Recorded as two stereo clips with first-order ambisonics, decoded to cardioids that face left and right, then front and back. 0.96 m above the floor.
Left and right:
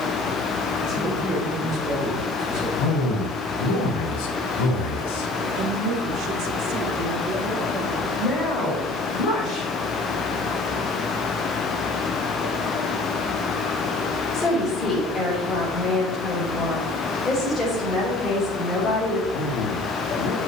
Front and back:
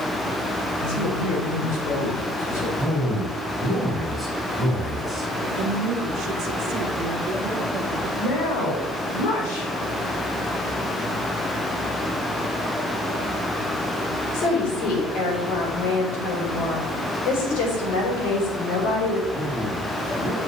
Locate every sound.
0.8 s a man speaking: 20° right, 4 m
2.8 s a man speaking: 90° left, 3 m
5.4 s a woman speaking: 130° right, 1.6 m
8.2 s a woman speaking: 30° left, 3.5 m
14.3 s a woman speaking: 10° left, 5 m
19.3 s a man speaking: 80° left, 2 m